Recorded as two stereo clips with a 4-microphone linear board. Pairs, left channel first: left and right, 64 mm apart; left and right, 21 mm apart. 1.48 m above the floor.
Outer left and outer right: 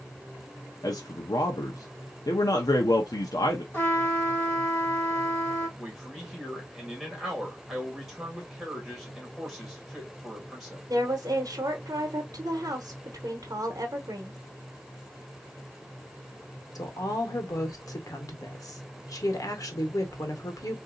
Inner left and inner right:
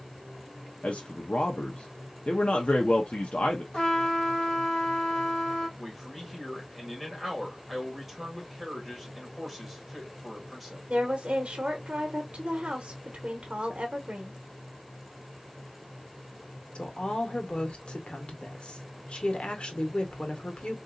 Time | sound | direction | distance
0.8 | a man speaking | 70° left (ahead or behind) | 0.7 m
3.7 | a trumpet | 30° left (ahead or behind) | 2 m
5.8 | a man speaking | centre (ahead or behind) | 2 m
10.9 | a woman speaking | 65° right (ahead or behind) | 0.9 m
16.8 | a woman speaking | 60° left (ahead or behind) | 1.1 m